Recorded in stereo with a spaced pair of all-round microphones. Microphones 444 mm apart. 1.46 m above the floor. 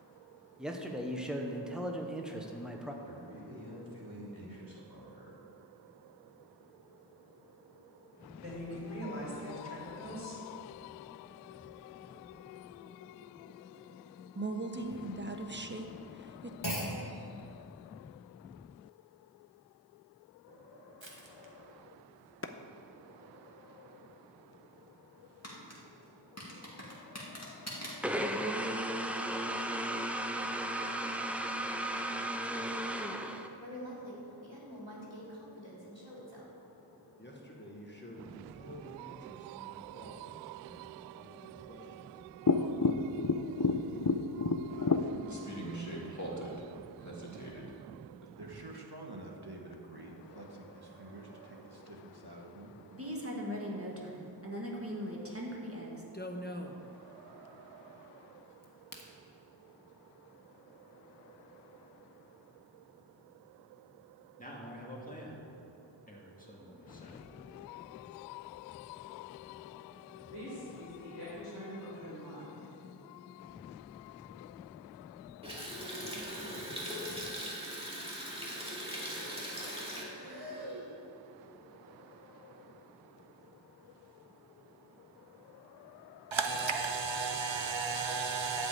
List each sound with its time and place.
0.6 s a man speaking: centre (ahead or behind), 1.1 m
3.0 s a man speaking: 50° right (ahead or behind), 3 m
8.3 s a woman speaking: 30° right (ahead or behind), 4 m
14.3 s a woman speaking: 25° right (ahead or behind), 0.7 m
16.6 s a clunk: 45° left (ahead or behind), 1.6 m
21.0 s crushing: 85° right, 1.5 m
22.4 s a clap: 30° left (ahead or behind), 0.5 m
25.4 s tapping: 35° left (ahead or behind), 1.9 m
28.0 s a blender: 5° right (ahead or behind), 0.5 m
33.6 s a woman speaking: 75° right (ahead or behind), 3 m
37.2 s a man speaking: 25° left (ahead or behind), 1.2 m
42.5 s tapping: 45° left (ahead or behind), 0.5 m
45.3 s a man speaking: 40° left (ahead or behind), 2 m
48.4 s a man speaking: 60° right (ahead or behind), 1.5 m
52.9 s a woman speaking: 30° right (ahead or behind), 1.8 m
56.1 s a woman speaking: 20° left (ahead or behind), 0.9 m
58.6 s a crack: 45° left (ahead or behind), 1.4 m
64.4 s a man speaking: 20° left (ahead or behind), 2.0 m
70.2 s a woman speaking: 50° right (ahead or behind), 4.5 m
75.4 s a running tap: 10° right (ahead or behind), 2 m
80.1 s breathing: 55° right (ahead or behind), 4 m
86.3 s a camera shutter: 80° right, 0.7 m